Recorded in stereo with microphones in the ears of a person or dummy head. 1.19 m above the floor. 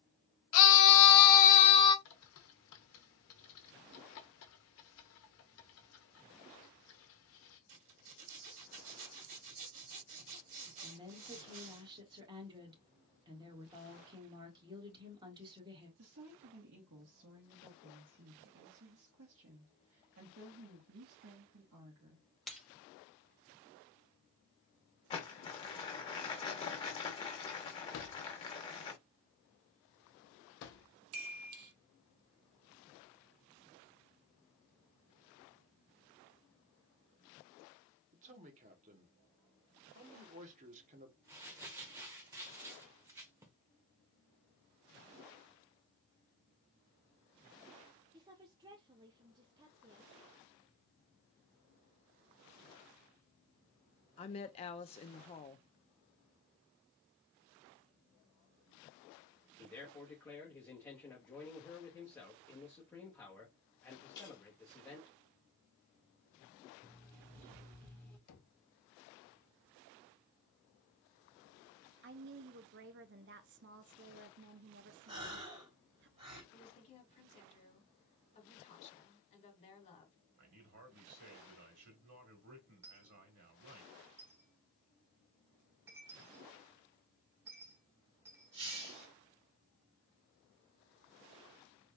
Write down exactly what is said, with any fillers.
And then Sir Kay lashed at Sir Andred, and therewithal King Mark yielded him unto Sir Gaheris. The sight of an eagle soaring above them seemed to answer his question, and fill him with new strength and ardor. Tell me, Captain, how many oysters can a... He suffers dreadfully from dyspepsia. I met Alice in the hall. He therefore declared his intention of joining her with himself in the supreme power, and to celebrate this event. I knew you were braver than that small slayer of men who never smiled. I was thinking of Prince Andrew, of Natasha, and of their love. I need hardly say that I should not have written as I now write.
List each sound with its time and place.
0.5 s a scream: 75° left (ahead or behind), 1.0 m; by 1.9 s 30° left (ahead or behind), 1.1 m
2.0 s a bird: 60° left (ahead or behind), 1.0 m
7.7 s a zipper: 40° right (ahead or behind), 2 m
10.8 s a woman speaking: 25° right (ahead or behind), 1.8 m
16.0 s a woman speaking: 65° right (ahead or behind), 1.4 m
22.5 s breaking glass: 5° left (ahead or behind), 1.8 m
25.1 s crumpling: 20° left (ahead or behind), 1.0 m
27.9 s a thud: 60° left (ahead or behind), 0.8 m
31.1 s a chime: 85° right, 1.3 m
38.1 s a man speaking: 35° right (ahead or behind), 1.2 m
41.3 s crumpling: 15° right (ahead or behind), 1.2 m
48.1 s a woman speaking: 20° right (ahead or behind), 0.5 m
54.2 s a woman speaking: 30° left (ahead or behind), 0.5 m
59.6 s a man speaking: 15° left (ahead or behind), 1.2 m
64.2 s keys jangling: 20° left (ahead or behind), 1.6 m
66.8 s an alarm clock: 15° left (ahead or behind), 1.7 m
68.3 s knocking: 70° left (ahead or behind), 0.9 m
72.0 s a woman speaking: 50° right (ahead or behind), 0.6 m
75.1 s a gasp: 30° right (ahead or behind), 3 m
76.5 s a woman speaking: 35° left (ahead or behind), 1.9 m
80.4 s a man speaking: 65° right (ahead or behind), 1.7 m
82.8 s a dropped coin: 15° right (ahead or behind), 0.6 m
88.6 s a hiss: 25° right (ahead or behind), 2.5 m